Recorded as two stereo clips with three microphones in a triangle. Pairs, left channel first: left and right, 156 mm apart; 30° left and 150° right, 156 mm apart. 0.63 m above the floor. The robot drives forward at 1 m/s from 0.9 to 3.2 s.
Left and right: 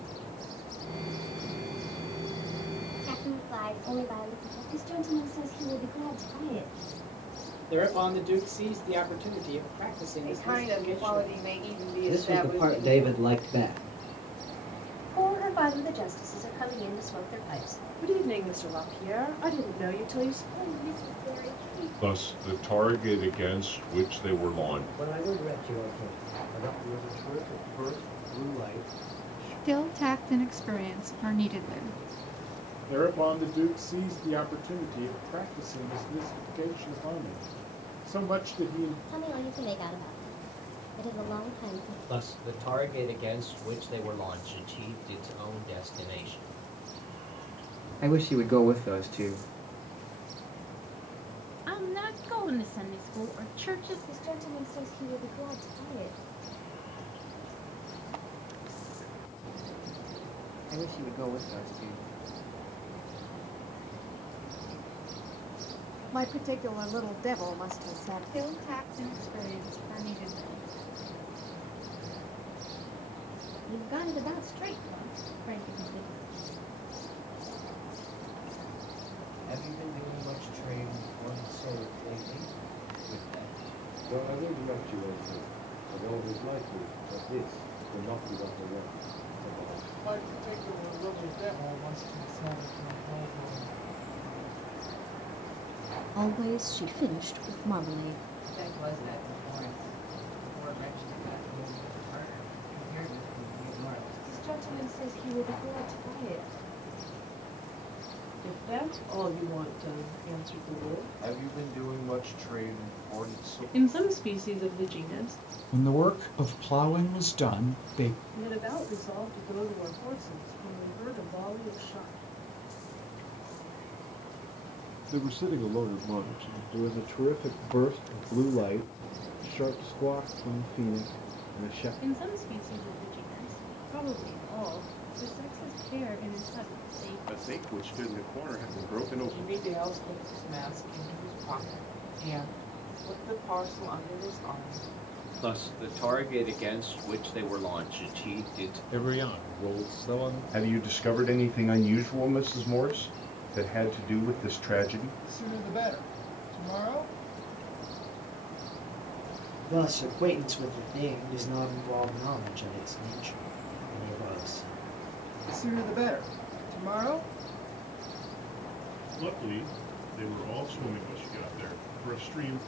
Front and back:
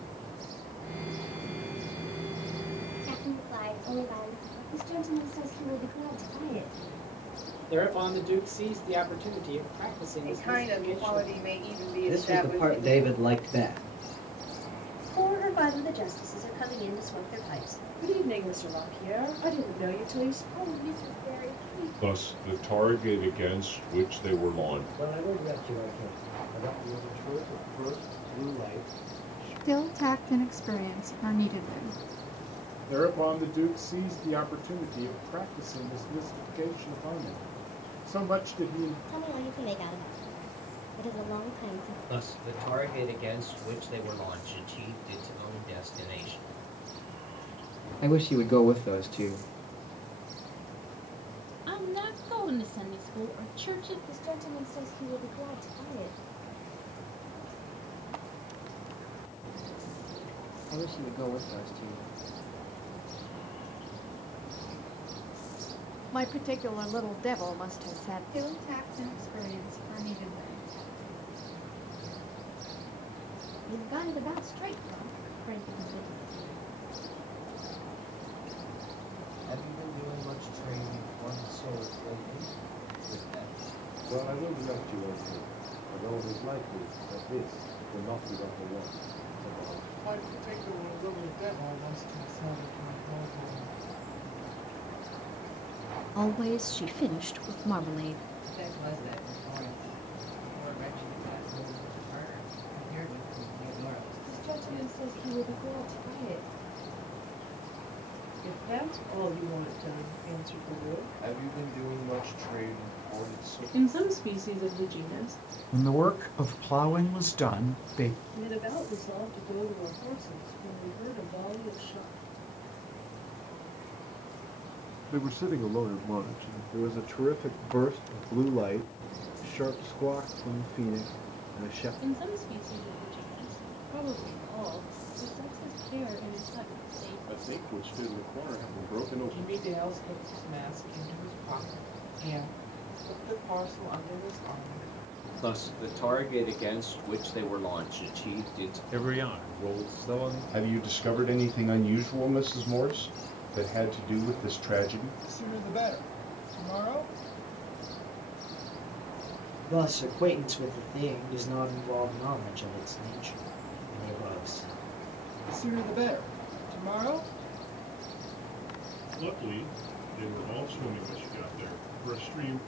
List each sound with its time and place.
3.0 s a woman speaking: 170° right, 3.5 m
4.7 s a woman speaking: 160° right, 3 m
7.7 s a man speaking: 120° right, 1.8 m
10.2 s a man speaking: 150° right, 2.5 m
12.1 s a man speaking: 140° right, 1.9 m
15.2 s a woman speaking: 25° left, 1.4 m
18.0 s a woman speaking: 170° right, 1.3 m
20.5 s a woman speaking: 165° right, 3 m
22.0 s a man speaking: 175° right, 2.5 m
25.0 s a man speaking: 175° right, 1.7 m
26.8 s a man speaking: 175° left, 2.5 m
29.6 s a woman speaking: 10° right, 0.5 m
32.9 s a man speaking: 115° right, 1.2 m
39.1 s a woman speaking: 45° left, 0.8 m
42.1 s a man speaking: 155° right, 3 m
48.0 s a man speaking: 20° right, 1.0 m
51.7 s a woman speaking: 160° right, 0.6 m
54.1 s a woman speaking: 60° left, 1.0 m
60.7 s a man speaking: 25° right, 0.9 m
66.1 s a woman speaking: 45° right, 0.6 m
68.3 s a woman speaking: 170° right, 3 m
73.7 s a woman speaking: 110° right, 1.1 m
79.5 s a man speaking: 95° right, 1.7 m
84.1 s a man speaking: 95° right, 0.9 m
90.0 s a woman speaking: 155° right, 3.5 m
96.2 s a woman speaking: 55° right, 0.7 m
98.5 s a man speaking: 160° right, 3.5 m
104.3 s a woman speaking: 175° right, 4 m
108.4 s a woman speaking: 150° right, 2 m
111.2 s a man speaking: 170° right, 3.5 m
113.7 s a woman speaking: 170° left, 1.2 m
115.7 s a woman speaking: 100° left, 0.7 m
118.3 s a woman speaking: 20° left, 1.4 m
125.1 s a man speaking: 85° right, 0.7 m
126.7 s a man speaking: 115° left, 0.6 m
132.0 s a woman speaking: 165° left, 1.2 m
137.3 s a man speaking: 175° right, 0.9 m
139.3 s a woman speaking: 175° right, 3.5 m
145.4 s a man speaking: 20° right, 1.0 m
148.9 s a man speaking: 140° left, 0.7 m
150.5 s a man speaking: 165° left, 1.4 m
155.2 s a woman speaking: 45° left, 1.0 m
159.7 s a man speaking: 115° right, 2.0 m
165.5 s a woman speaking: 150° right, 0.9 m
169.2 s a man speaking: straight behind, 4 m